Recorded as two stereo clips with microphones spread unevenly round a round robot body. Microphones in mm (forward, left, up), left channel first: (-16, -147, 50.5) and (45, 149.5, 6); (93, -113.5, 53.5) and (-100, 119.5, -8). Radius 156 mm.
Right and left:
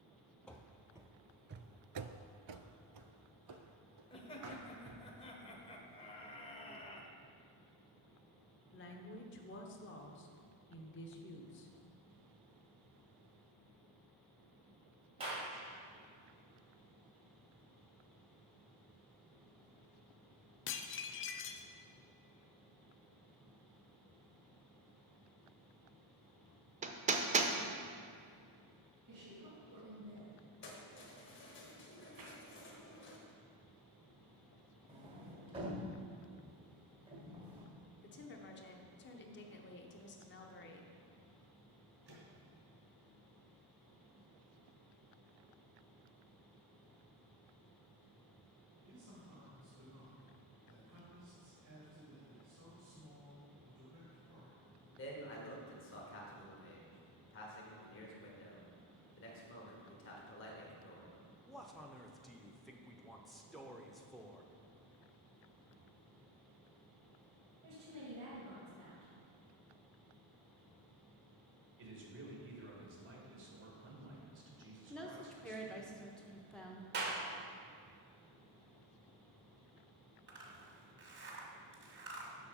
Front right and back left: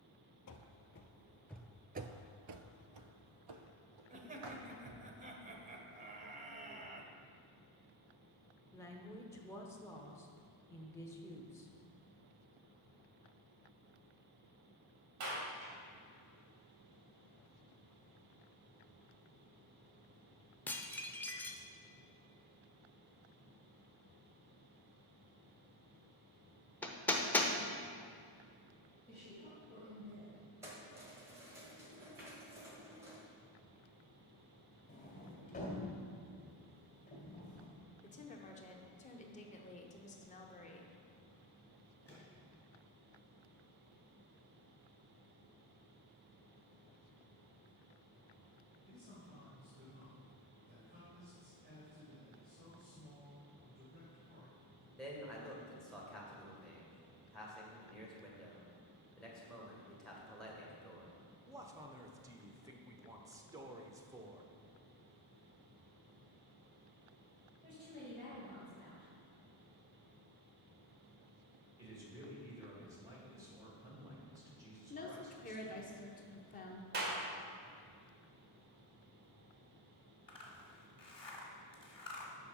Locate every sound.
0.5 s running footsteps: 20° right, 0.8 m; by 5.1 s 120° left, 1.8 m
4.1 s laughter: 175° right, 1.3 m
8.7 s a woman speaking: 140° right, 1.0 m
15.2 s a clap: 145° left, 2 m
20.7 s dishes clattering: 145° right, 0.5 m
26.8 s hammering: 50° left, 0.7 m
29.1 s a woman speaking: 70° left, 2.5 m
30.6 s keys jangling: 155° right, 1.4 m
32.2 s a cupboard door: 75° left, 2.5 m
34.9 s a sliding door: 15° left, 1.8 m
38.0 s a woman speaking: 115° right, 0.8 m
42.1 s a microwave: 35° left, 3 m
48.8 s a man speaking: 75° left, 2.5 m
55.0 s a man speaking: 150° right, 1.7 m
61.5 s a man speaking: 150° left, 0.7 m
67.6 s a woman speaking: 60° left, 2.5 m
71.8 s a man speaking: 65° left, 2.0 m
74.9 s a woman speaking: 5° left, 0.9 m
76.9 s a clap: 105° left, 1.4 m
80.3 s a zipper: 25° left, 1.4 m